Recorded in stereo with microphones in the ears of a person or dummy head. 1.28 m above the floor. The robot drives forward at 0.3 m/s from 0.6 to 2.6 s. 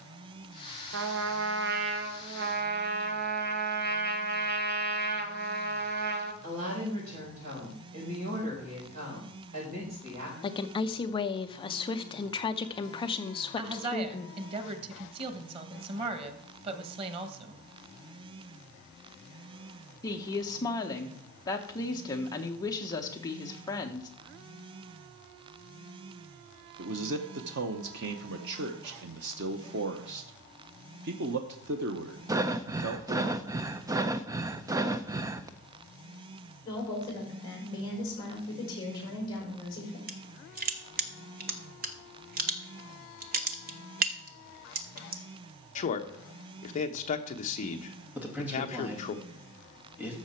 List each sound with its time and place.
0.9 s a trumpet: 60° right (ahead or behind), 1.0 m; by 6.3 s 50° right (ahead or behind), 1.1 m
6.4 s a woman speaking: 50° right (ahead or behind), 5.5 m
10.4 s a woman speaking: 25° left (ahead or behind), 0.6 m
13.6 s a woman speaking: 35° right (ahead or behind), 1.2 m
20.0 s a woman speaking: 20° left (ahead or behind), 1.2 m
26.8 s a man speaking: 60° right (ahead or behind), 0.8 m
32.3 s breathing: 25° right (ahead or behind), 0.5 m
36.6 s a woman speaking: 25° left (ahead or behind), 6 m
40.1 s crushing: 50° right (ahead or behind), 0.9 m
45.8 s a man speaking: 40° left (ahead or behind), 0.9 m
48.1 s a man speaking: 10° right (ahead or behind), 2.5 m